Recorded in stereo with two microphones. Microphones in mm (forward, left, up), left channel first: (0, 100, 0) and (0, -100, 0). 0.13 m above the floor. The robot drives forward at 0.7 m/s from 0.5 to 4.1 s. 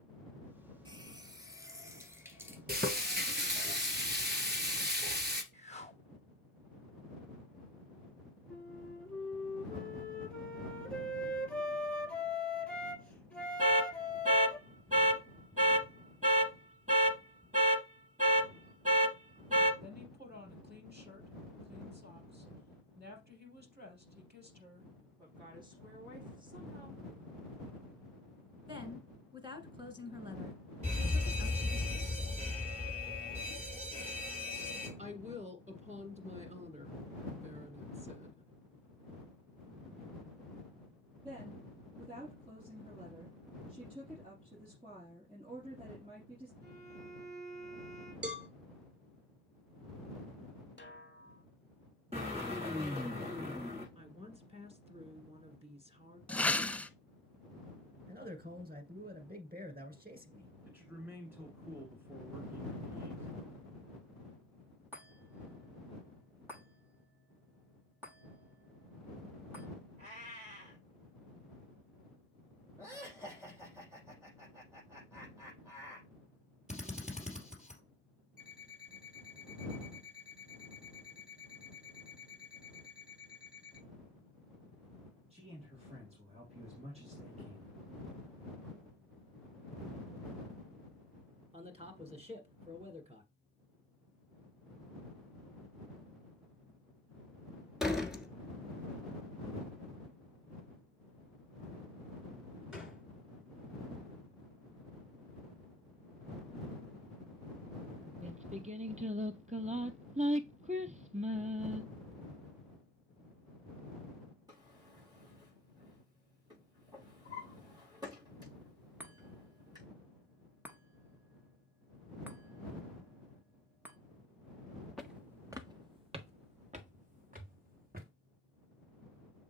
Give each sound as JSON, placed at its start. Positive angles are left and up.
{"t": 0.8, "sound": "a running tap", "side_deg": -20, "distance_m": 0.8}
{"t": 2.7, "sound": "frying", "side_deg": -50, "distance_m": 1.4}
{"t": 5.5, "sound": "a whoosh", "side_deg": 35, "distance_m": 1.1}
{"t": 8.5, "sound": "a flute", "side_deg": 5, "distance_m": 1.3}
{"t": 13.6, "sound": "an alarm", "side_deg": -40, "distance_m": 1.1}
{"t": 19.8, "sound": "a woman speaking", "side_deg": -55, "distance_m": 3.5}
{"t": 25.2, "sound": "a woman speaking", "side_deg": -25, "distance_m": 5.5}
{"t": 28.7, "sound": "a woman speaking", "side_deg": -25, "distance_m": 1.2}
{"t": 30.8, "sound": "a fire alarm", "side_deg": -30, "distance_m": 4.5}
{"t": 35.0, "sound": "a woman speaking", "side_deg": -35, "distance_m": 1.8}
{"t": 41.2, "sound": "a woman speaking", "side_deg": -25, "distance_m": 4.5}
{"t": 46.6, "sound": "a violin", "side_deg": -20, "distance_m": 3.5}
{"t": 48.2, "sound": "a cowbell", "side_deg": -60, "distance_m": 0.9}
{"t": 50.8, "sound": "a snare drum", "side_deg": 65, "distance_m": 0.7}
{"t": 52.1, "sound": "a drill", "side_deg": -30, "distance_m": 4.5}
{"t": 54.0, "sound": "a woman speaking", "side_deg": -30, "distance_m": 1.6}
{"t": 56.3, "sound": "a whoosh", "side_deg": 5, "distance_m": 0.6}
{"t": 58.1, "sound": "a man speaking", "side_deg": -50, "distance_m": 2.0}
{"t": 60.6, "sound": "a man speaking", "side_deg": -10, "distance_m": 1.6}
{"t": 64.9, "sound": "a chime", "side_deg": -10, "distance_m": 6.0}
{"t": 70.0, "sound": "a cat meowing", "side_deg": -35, "distance_m": 5.0}
{"t": 72.8, "sound": "laughter", "side_deg": -15, "distance_m": 5.0}
{"t": 76.7, "sound": "a drill", "side_deg": -5, "distance_m": 2.5}
{"t": 78.4, "sound": "an alarm clock", "side_deg": -5, "distance_m": 3.0}
{"t": 85.3, "sound": "a man speaking", "side_deg": -30, "distance_m": 3.5}
{"t": 91.5, "sound": "a man speaking", "side_deg": -30, "distance_m": 2.0}
{"t": 97.8, "sound": "a door slam", "side_deg": 0, "distance_m": 1.4}
{"t": 102.7, "sound": "a gunshot", "side_deg": -5, "distance_m": 2.0}
{"t": 108.2, "sound": "singing", "side_deg": -40, "distance_m": 0.6}
{"t": 114.5, "sound": "a drawer", "side_deg": -20, "distance_m": 5.5}
{"t": 119.0, "sound": "a chime", "side_deg": -10, "distance_m": 1.0}
{"t": 125.0, "sound": "footsteps", "side_deg": 0, "distance_m": 0.9}